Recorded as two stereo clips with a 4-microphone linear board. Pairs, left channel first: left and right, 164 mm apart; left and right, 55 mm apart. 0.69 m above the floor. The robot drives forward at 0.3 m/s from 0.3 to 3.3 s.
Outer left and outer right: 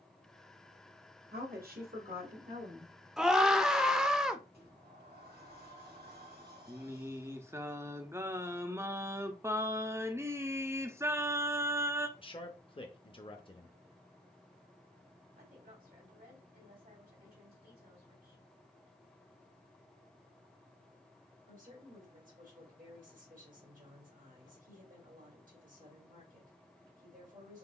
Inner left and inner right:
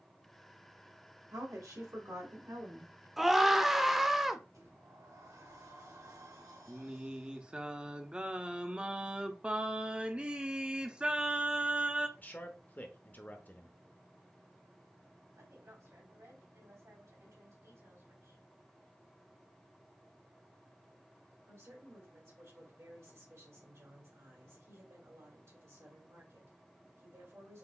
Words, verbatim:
How has she forgotten Ellen? Ah! Ni sa ga ma pa ni sa. A sharp click interrupted him. I think not starting red unless I was to enter into details, which on certain movements which looked very suspicious in John's eyes, he had been allotted to the southern market. He therefore resolved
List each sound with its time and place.
1.3 s a woman speaking: 70° right (ahead or behind), 1.6 m; by 2.9 s 60° right (ahead or behind), 1.7 m
3.2 s a scream: 5° right (ahead or behind), 0.5 m
4.5 s a sliding door: 75° right (ahead or behind), 2.5 m
6.7 s singing: 15° right (ahead or behind), 0.5 m
12.2 s a man speaking: 35° left (ahead or behind), 0.7 m
15.4 s a woman speaking: 60° right (ahead or behind), 3.5 m
21.5 s a woman speaking: 55° right (ahead or behind), 2.5 m